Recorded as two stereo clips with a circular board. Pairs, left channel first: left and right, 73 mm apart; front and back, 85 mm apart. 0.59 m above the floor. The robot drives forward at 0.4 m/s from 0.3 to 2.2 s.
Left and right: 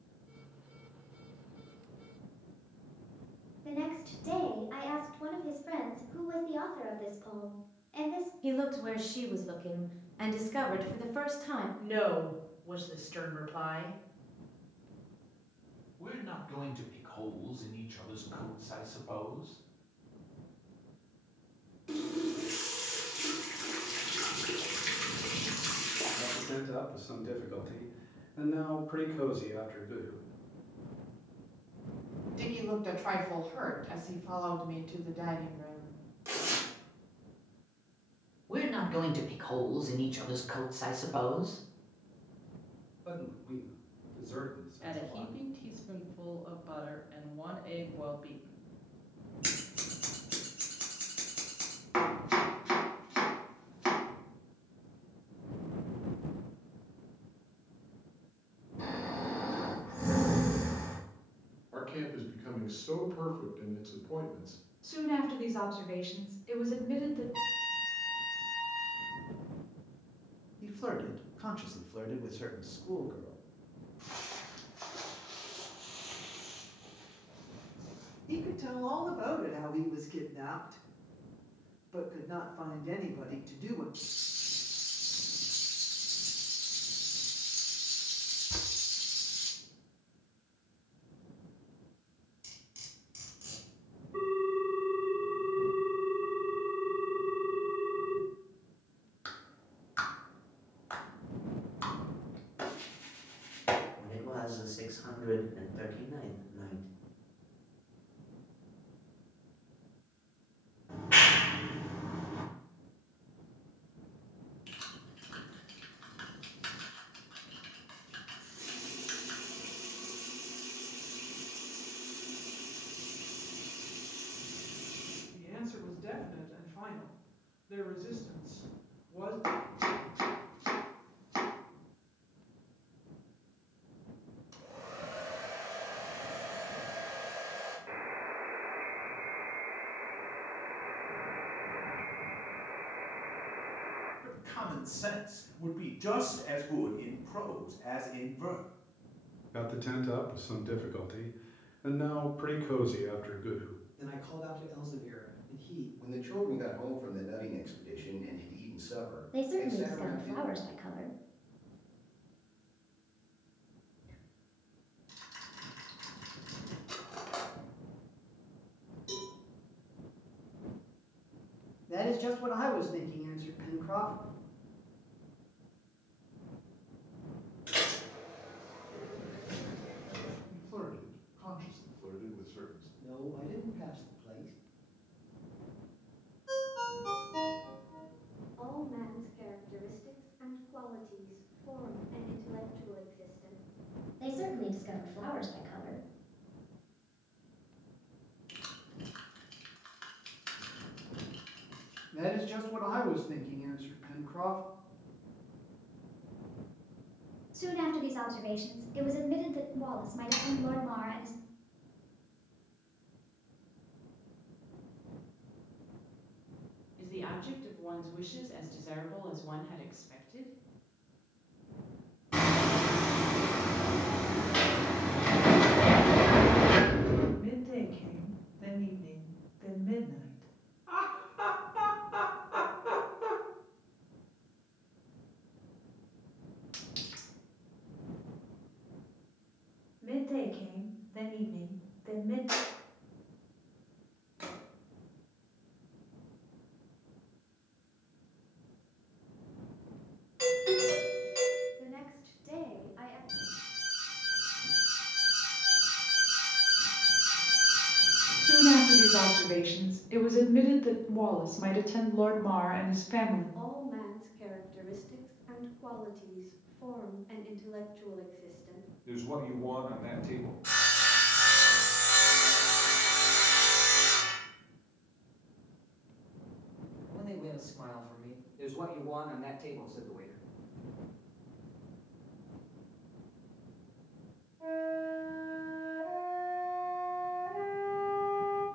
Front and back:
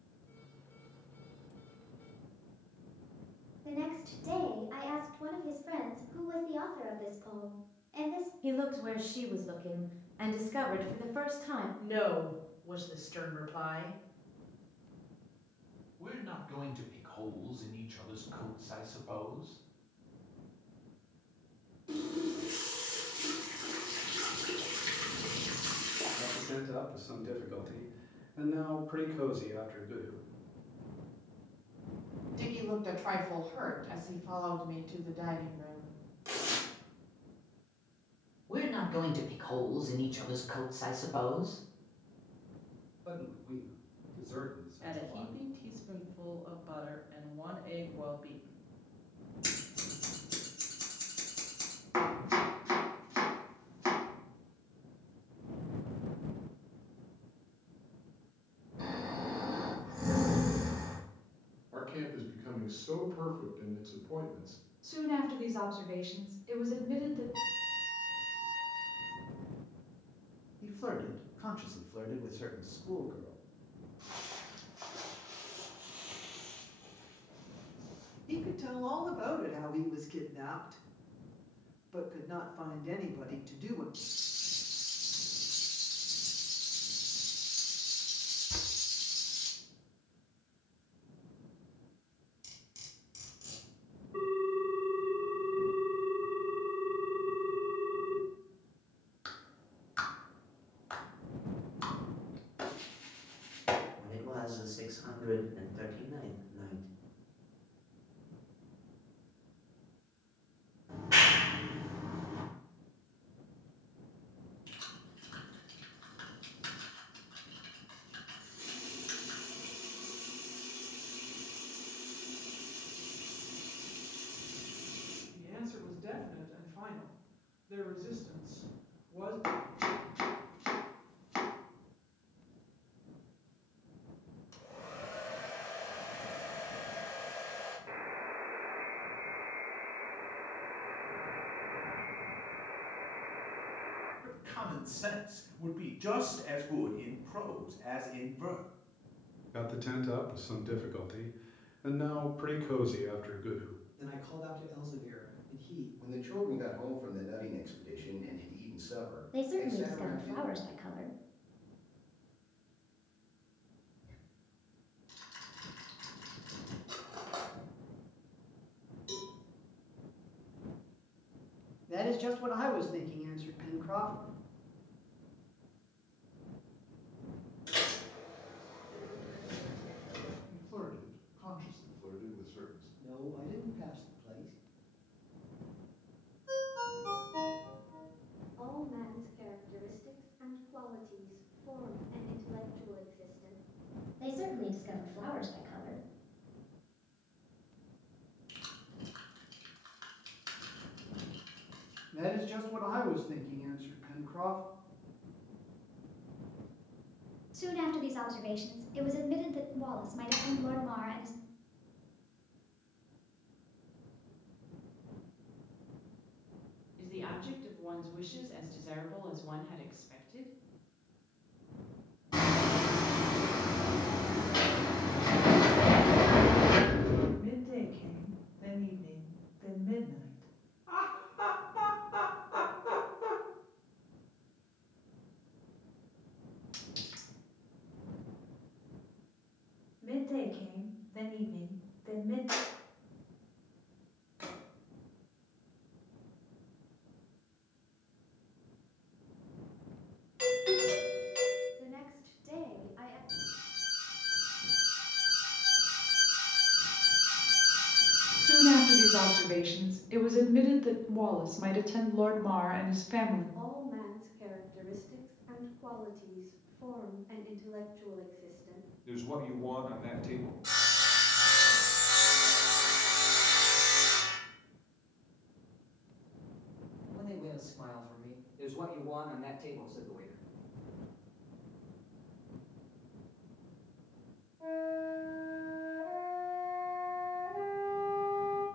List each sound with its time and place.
3.6 s a woman speaking: 160° left, 1.0 m
8.4 s a woman speaking: 160° right, 0.6 m
11.8 s a woman speaking: 35° right, 1.2 m
16.0 s a man speaking: 115° left, 1.1 m
21.9 s a running tap: 175° right, 0.8 m
26.2 s a man speaking: 135° left, 1.0 m
32.4 s a woman speaking: 165° right, 1.6 m
36.2 s tearing paper: 130° right, 1.0 m
38.5 s a man speaking: 10° right, 1.0 m
43.0 s a man speaking: 165° right, 1.6 m
44.8 s a woman speaking: 140° right, 0.6 m
49.4 s scissors: 20° right, 1.1 m
51.9 s chopping: 160° right, 1.0 m
58.8 s snoring: 155° left, 1.1 m
61.7 s a man speaking: 175° left, 1.2 m
64.8 s a woman speaking: 170° left, 1.6 m
67.3 s a trumpet: 10° right, 0.9 m
70.6 s a man speaking: 5° left, 0.7 m
74.0 s footsteps: 175° left, 1.3 m; by 78.2 s 5° right, 1.1 m
78.3 s a woman speaking: 90° right, 1.1 m
83.9 s a rattle: 80° right, 1.3 m
88.5 s tearing paper: 110° right, 0.5 m
92.4 s cutlery clinking: 145° right, 0.8 m
94.1 s a ringtone: 145° right, 1.1 m
99.2 s a clap: 60° left, 0.8 m
104.0 s a man speaking: 140° left, 0.9 m
110.9 s a clap: 150° left, 1.1 m
114.7 s keys jangling: 5° right, 1.3 m
118.4 s a running tap: 130° right, 1.0 m
125.3 s a woman speaking: 165° left, 1.6 m
129.4 s chopping: 95° right, 0.7 m
134.5 s a hair dryer: 55° right, 0.8 m
137.9 s a buzzer: 135° right, 0.6 m
144.2 s a man speaking: 115° left, 1.0 m
149.5 s a man speaking: 60° left, 0.6 m
154.0 s a man speaking: 170° right, 1.7 m
156.0 s a man speaking: 140° right, 1.3 m
159.3 s a woman speaking: 115° right, 0.5 m
164.0 s ticking: 50° right, 1.9 m
166.9 s cutlery clinking: 175° left, 0.5 m
169.1 s a cowbell: 60° right, 1.6 m
171.9 s a man speaking: 75° left, 0.7 m
177.7 s dishes clattering: 25° right, 1.7 m
180.5 s a man speaking: 45° right, 1.1 m
183.0 s a man speaking: 170° right, 1.5 m
186.5 s a ringtone: straight behind, 0.5 m
188.6 s a woman speaking: 150° left, 1.0 m
194.2 s a woman speaking: 170° right, 1.2 m
198.5 s keys jangling: 170° left, 0.6 m
202.1 s a man speaking: 145° right, 0.7 m
207.5 s a woman speaking: 90° right, 0.8 m
210.3 s sawing: 120° left, 0.5 m
217.0 s a woman speaking: 55° left, 0.6 m
222.3 s hammering: 15° left, 0.8 m
225.8 s a sliding door: 20° right, 0.8 m
227.4 s a woman speaking: straight ahead, 1.0 m
230.9 s laughter: 10° right, 1.6 m
236.7 s a clink: 160° left, 1.5 m
240.0 s a woman speaking: 40° right, 1.9 m
242.5 s a clap: 55° right, 1.7 m
244.4 s a gunshot: 130° right, 0.7 m
250.4 s a doorbell: 105° right, 1.5 m
251.8 s a woman speaking: 135° right, 0.8 m
253.3 s an alarm: 5° right, 1.0 m
258.4 s a woman speaking: 115° left, 0.6 m
263.6 s a woman speaking: straight behind, 0.9 m
269.1 s a man speaking: 80° right, 0.8 m
270.6 s sawing: 150° left, 1.5 m
277.1 s a man speaking: 20° right, 1.7 m
278.6 s a man speaking: 50° right, 1.8 m
284.6 s a flute: 140° right, 1.2 m